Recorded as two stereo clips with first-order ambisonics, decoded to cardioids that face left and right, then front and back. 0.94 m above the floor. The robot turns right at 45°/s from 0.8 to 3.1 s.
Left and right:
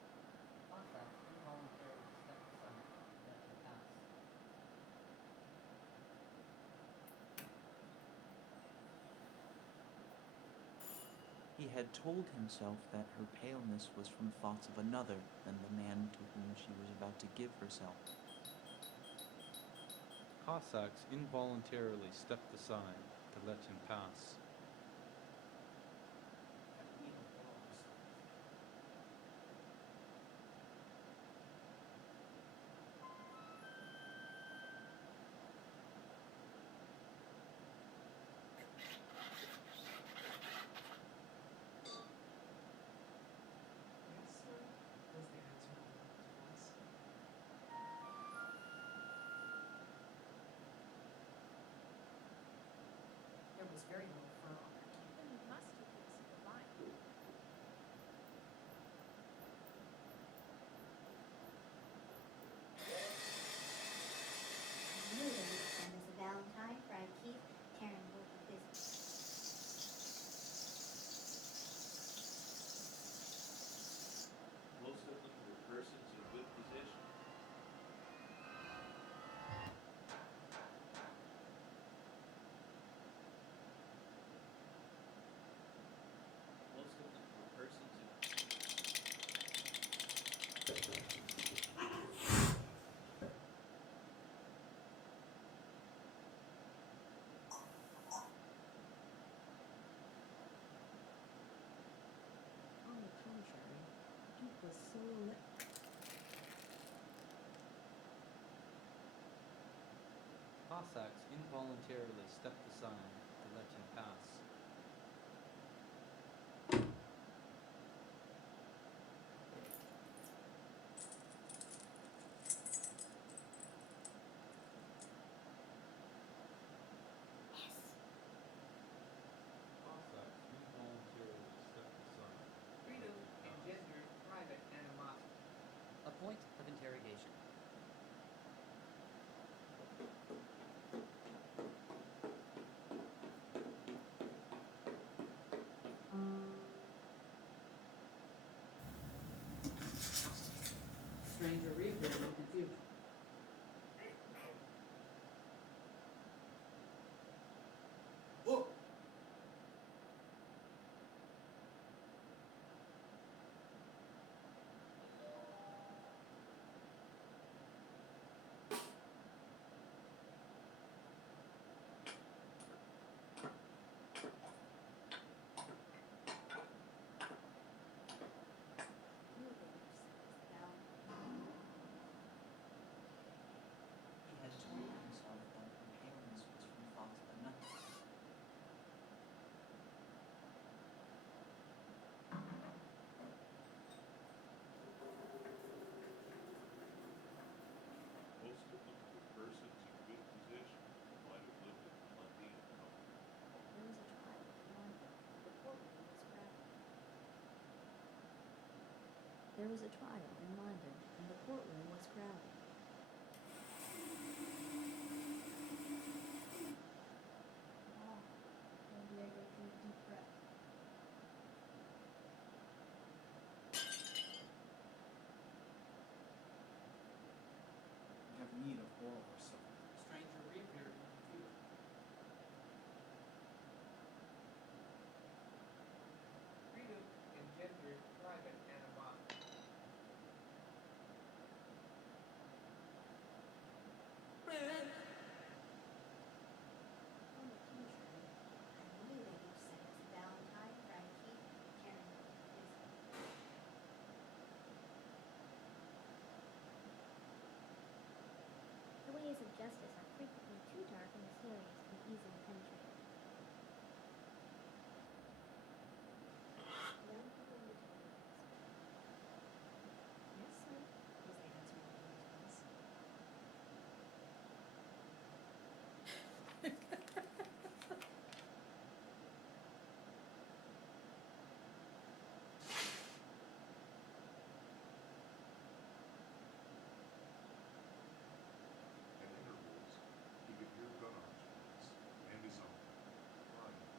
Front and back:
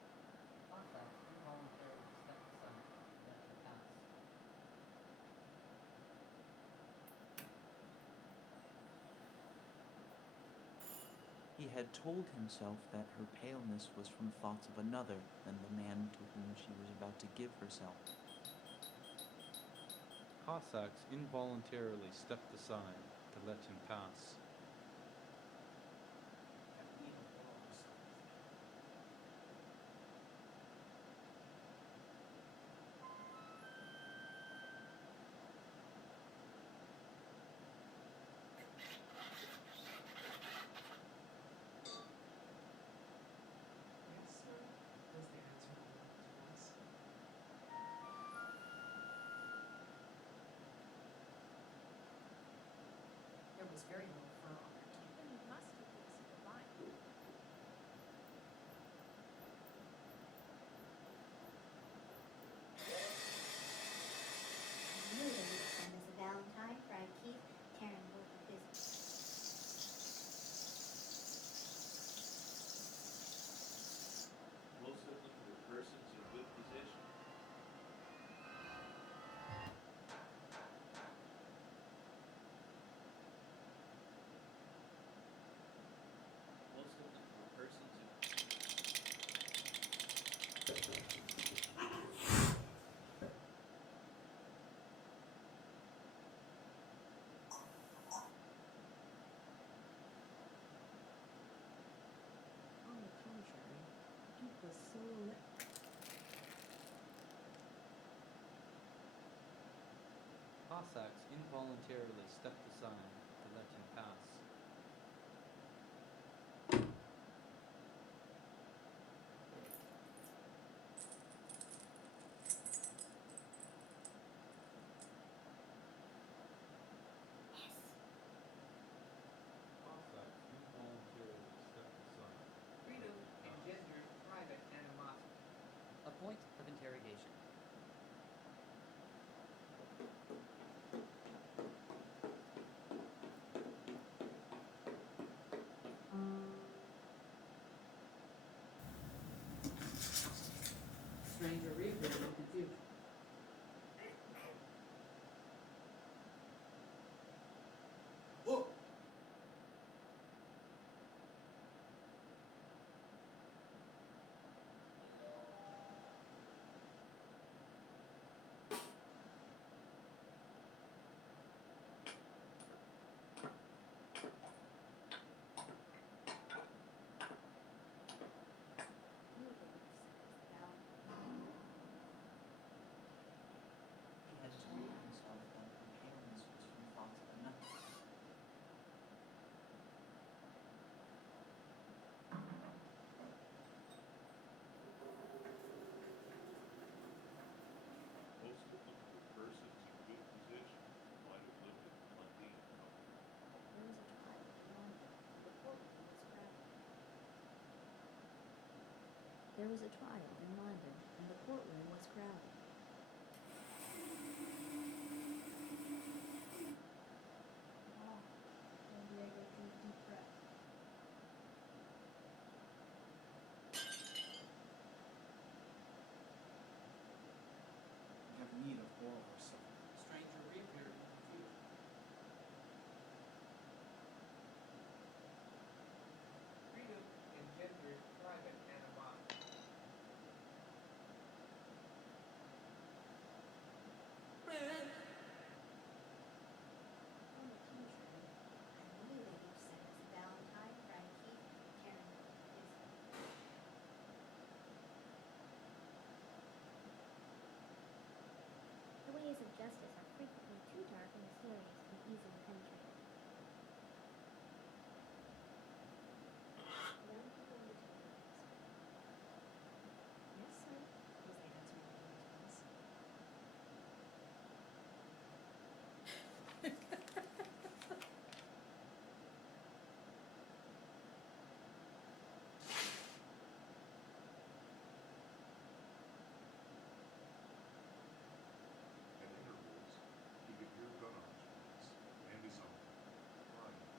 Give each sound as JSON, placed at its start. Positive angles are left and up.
{"t": 0.7, "sound": "a man speaking", "azimuth_deg": -60, "distance_m": 6.0}
{"t": 7.1, "sound": "a doorbell", "azimuth_deg": 130, "distance_m": 1.0}
{"t": 11.6, "sound": "a man speaking", "azimuth_deg": -70, "distance_m": 0.5}
{"t": 18.1, "sound": "a doorbell", "azimuth_deg": 20, "distance_m": 1.8}
{"t": 20.4, "sound": "a man speaking", "azimuth_deg": -110, "distance_m": 0.5}
{"t": 26.7, "sound": "a man speaking", "azimuth_deg": 10, "distance_m": 6.0}
{"t": 33.0, "sound": "a flute", "azimuth_deg": 135, "distance_m": 1.3}
{"t": 38.6, "sound": "a squeak", "azimuth_deg": -110, "distance_m": 1.1}
{"t": 41.9, "sound": "a cowbell", "azimuth_deg": 15, "distance_m": 6.5}
{"t": 44.1, "sound": "a woman speaking", "azimuth_deg": -160, "distance_m": 3.0}
{"t": 47.7, "sound": "a flute", "azimuth_deg": -35, "distance_m": 2.0}
{"t": 53.6, "sound": "a woman speaking", "azimuth_deg": 70, "distance_m": 2.0}
{"t": 55.2, "sound": "a woman speaking", "azimuth_deg": -80, "distance_m": 1.0}
{"t": 56.8, "sound": "scissors", "azimuth_deg": -75, "distance_m": 1.1}
{"t": 62.8, "sound": "a drill", "azimuth_deg": 45, "distance_m": 5.5}
{"t": 64.8, "sound": "a woman speaking", "azimuth_deg": -5, "distance_m": 4.5}
{"t": 68.7, "sound": "frying", "azimuth_deg": 15, "distance_m": 2.5}
{"t": 74.8, "sound": "a man speaking", "azimuth_deg": 50, "distance_m": 2.5}
{"t": 76.2, "sound": "a chime", "azimuth_deg": -115, "distance_m": 2.5}
{"t": 80.1, "sound": "a gunshot", "azimuth_deg": -90, "distance_m": 0.6}
{"t": 86.7, "sound": "a man speaking", "azimuth_deg": -145, "distance_m": 1.2}
{"t": 88.2, "sound": "a rattle", "azimuth_deg": 145, "distance_m": 0.5}
{"t": 90.7, "sound": "a hiss", "azimuth_deg": 30, "distance_m": 4.0}
{"t": 97.5, "sound": "knocking", "azimuth_deg": 35, "distance_m": 5.5}
{"t": 102.8, "sound": "a woman speaking", "azimuth_deg": 90, "distance_m": 0.8}
{"t": 105.6, "sound": "crushing", "azimuth_deg": 35, "distance_m": 0.7}
{"t": 110.7, "sound": "a man speaking", "azimuth_deg": -140, "distance_m": 1.0}
{"t": 116.7, "sound": "a door slam", "azimuth_deg": 20, "distance_m": 1.2}
{"t": 119.5, "sound": "dripping", "azimuth_deg": -115, "distance_m": 1.7}
{"t": 121.0, "sound": "keys jangling", "azimuth_deg": 155, "distance_m": 0.7}
{"t": 127.5, "sound": "whispering", "azimuth_deg": 110, "distance_m": 0.9}
{"t": 129.8, "sound": "a man speaking", "azimuth_deg": -80, "distance_m": 2.0}
{"t": 132.8, "sound": "a man speaking", "azimuth_deg": 25, "distance_m": 5.0}
{"t": 136.1, "sound": "a man speaking", "azimuth_deg": -80, "distance_m": 0.7}
{"t": 139.8, "sound": "running footsteps", "azimuth_deg": 20, "distance_m": 5.0}
{"t": 146.1, "sound": "a piano", "azimuth_deg": 40, "distance_m": 5.5}
{"t": 148.8, "sound": "writing", "azimuth_deg": -10, "distance_m": 4.5}
{"t": 151.3, "sound": "a man speaking", "azimuth_deg": 65, "distance_m": 3.0}
{"t": 154.0, "sound": "a sneeze", "azimuth_deg": 25, "distance_m": 4.5}
{"t": 158.4, "sound": "a shout", "azimuth_deg": -85, "distance_m": 4.0}
{"t": 165.0, "sound": "a ringtone", "azimuth_deg": 40, "distance_m": 5.5}
{"t": 168.7, "sound": "a snare drum", "azimuth_deg": -55, "distance_m": 2.0}
{"t": 172.1, "sound": "chopping", "azimuth_deg": 0, "distance_m": 3.5}
{"t": 179.0, "sound": "a woman speaking", "azimuth_deg": 20, "distance_m": 1.8}
{"t": 181.0, "sound": "dripping", "azimuth_deg": 25, "distance_m": 4.5}
{"t": 184.2, "sound": "a man speaking", "azimuth_deg": 10, "distance_m": 7.0}
{"t": 187.6, "sound": "a cupboard door", "azimuth_deg": 15, "distance_m": 1.4}
{"t": 192.3, "sound": "a running tap", "azimuth_deg": 145, "distance_m": 1.1}
{"t": 198.4, "sound": "a man speaking", "azimuth_deg": 5, "distance_m": 1.6}
{"t": 203.7, "sound": "a woman speaking", "azimuth_deg": -10, "distance_m": 1.7}
{"t": 209.6, "sound": "a woman speaking", "azimuth_deg": -25, "distance_m": 0.6}
{"t": 213.3, "sound": "sawing", "azimuth_deg": 45, "distance_m": 3.5}
{"t": 217.9, "sound": "a woman speaking", "azimuth_deg": -35, "distance_m": 1.4}
{"t": 223.7, "sound": "dishes clattering", "azimuth_deg": 90, "distance_m": 1.4}
{"t": 228.3, "sound": "a man speaking", "azimuth_deg": 170, "distance_m": 1.8}
{"t": 229.9, "sound": "a man speaking", "azimuth_deg": -170, "distance_m": 2.0}
{"t": 236.7, "sound": "a man speaking", "azimuth_deg": 5, "distance_m": 5.5}
{"t": 239.3, "sound": "a dropped coin", "azimuth_deg": -15, "distance_m": 0.7}
{"t": 244.5, "sound": "singing", "azimuth_deg": 105, "distance_m": 1.0}
{"t": 247.3, "sound": "a woman speaking", "azimuth_deg": -5, "distance_m": 3.5}
{"t": 248.7, "sound": "a woman speaking", "azimuth_deg": 15, "distance_m": 4.5}
{"t": 253.1, "sound": "a gunshot", "azimuth_deg": 30, "distance_m": 6.0}
{"t": 259.1, "sound": "a woman speaking", "azimuth_deg": 160, "distance_m": 0.8}
{"t": 265.0, "sound": "breathing", "azimuth_deg": -10, "distance_m": 4.0}
{"t": 267.0, "sound": "a woman speaking", "azimuth_deg": 40, "distance_m": 4.0}
{"t": 270.3, "sound": "a woman speaking", "azimuth_deg": -35, "distance_m": 1.2}
{"t": 276.1, "sound": "a giggle", "azimuth_deg": -30, "distance_m": 0.7}
{"t": 282.6, "sound": "a whoosh", "azimuth_deg": -5, "distance_m": 1.9}
{"t": 289.2, "sound": "a man speaking", "azimuth_deg": -115, "distance_m": 1.7}